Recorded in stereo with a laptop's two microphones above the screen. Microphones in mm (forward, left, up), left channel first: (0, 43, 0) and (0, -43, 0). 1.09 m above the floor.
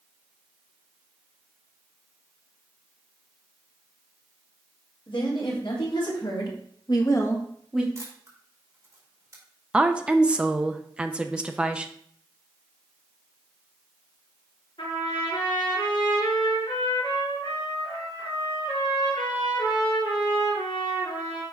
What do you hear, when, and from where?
5.1 s a woman speaking: 75° left (ahead or behind), 3.5 m; by 7.8 s 15° right (ahead or behind), 0.9 m
8.0 s a camera shutter: 35° right (ahead or behind), 5 m
9.7 s a woman speaking: 10° right (ahead or behind), 0.6 m
14.8 s a trumpet: 75° left (ahead or behind), 3.5 m